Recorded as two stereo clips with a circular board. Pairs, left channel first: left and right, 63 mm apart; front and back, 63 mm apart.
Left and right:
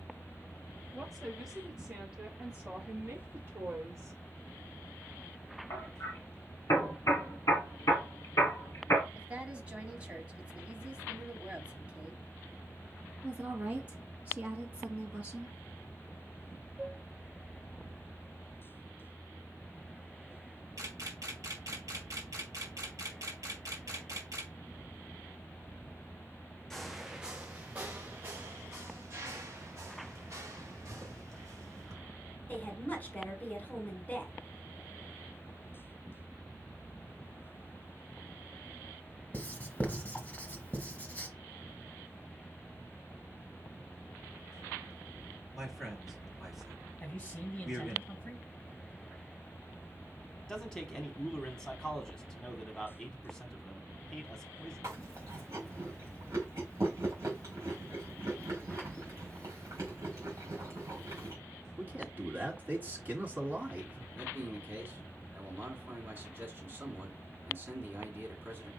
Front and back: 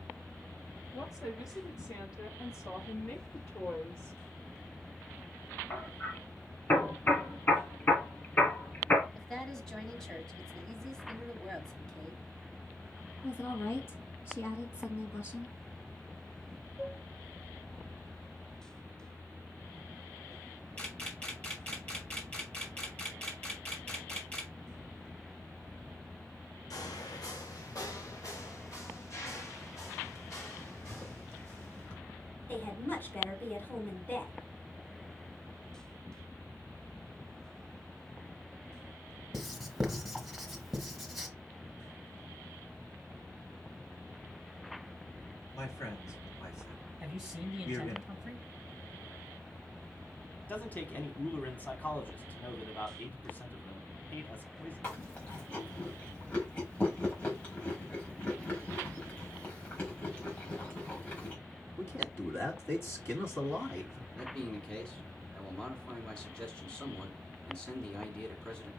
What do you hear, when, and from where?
0.9 s a woman speaking: straight ahead, 4.5 m; by 4.1 s 50° right, 3.5 m
5.7 s hammering: 50° left, 2 m
9.2 s a woman speaking: 65° right, 1.0 m
13.2 s a woman speaking: 30° right, 1.8 m
16.8 s dishes clattering: 5° right, 2.5 m
20.8 s a camera shutter: 65° right, 2.5 m
26.7 s footsteps: 5° left, 0.7 m; by 32.0 s 50° right, 3.5 m
32.5 s a woman speaking: 40° left, 1.3 m
39.3 s writing: 90° left, 1.0 m
45.5 s a man speaking: 5° right, 3 m
47.0 s a man speaking: 100° left, 1.0 m
50.5 s a man speaking: 20° left, 1.1 m
54.8 s chewing: 55° right, 3.5 m
61.8 s a man speaking: 35° right, 2.5 m
64.2 s a man speaking: 65° right, 1.9 m